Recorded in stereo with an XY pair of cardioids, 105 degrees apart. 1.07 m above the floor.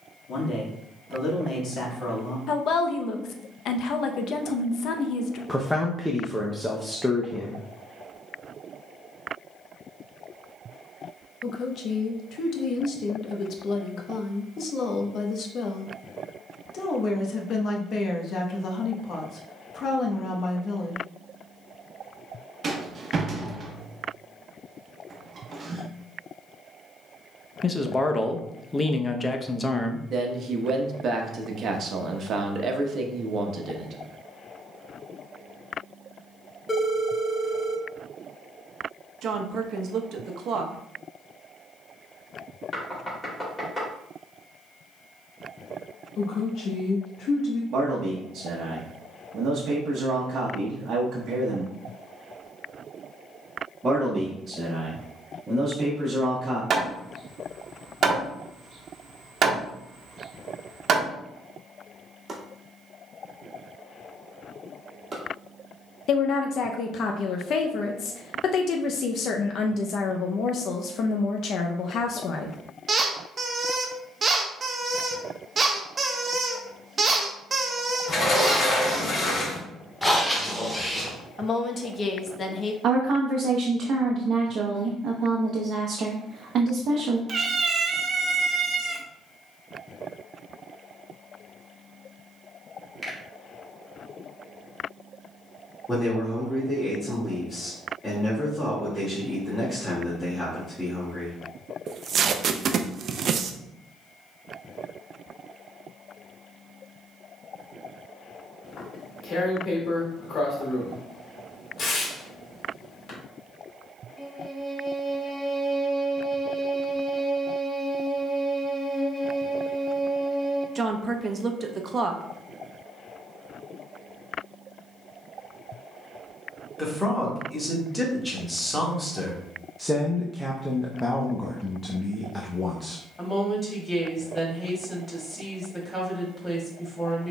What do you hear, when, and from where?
0.3 s a man speaking: 55° left, 1.8 m
2.5 s a woman speaking: 70° left, 0.7 m
5.5 s a man speaking: 10° left, 0.7 m
11.4 s a woman speaking: 65° left, 1.0 m
16.7 s a woman speaking: 55° left, 1.1 m
22.6 s a rattle: 40° right, 1.1 m
27.6 s a man speaking: 20° left, 0.7 m
30.1 s a man speaking: 60° right, 1.0 m
36.7 s a phone ringing: 30° left, 1.1 m
39.2 s a woman speaking: 70° right, 0.8 m
42.7 s knocking: 15° left, 2.5 m
46.2 s a woman speaking: 70° left, 0.9 m
47.7 s a man speaking: 65° right, 0.9 m
53.8 s a man speaking: 35° right, 1.6 m
56.7 s hammering: 55° right, 1.2 m
62.3 s chopping: 30° right, 2.0 m
66.1 s a woman speaking: 65° left, 0.6 m
72.9 s a squeak: 35° right, 1.0 m
78.1 s a sliding door: 35° left, 2.5 m
80.0 s breathing: 5° left, 1.4 m
81.4 s a woman speaking: 40° left, 1.0 m
82.8 s a woman speaking: 60° right, 0.8 m
87.3 s a cat meowing: 50° right, 0.9 m
93.0 s a finger snap: 10° right, 2 m
95.9 s a man speaking: 10° left, 2.0 m
101.9 s tape being pulled: 55° right, 0.5 m
108.6 s tearing paper: 55° left, 2 m
114.2 s a violin: 5° left, 2.5 m
120.8 s a woman speaking: 40° right, 0.9 m
126.8 s a man speaking: straight ahead, 1.7 m
129.8 s a man speaking: 10° left, 0.8 m
133.2 s a woman speaking: 10° left, 3 m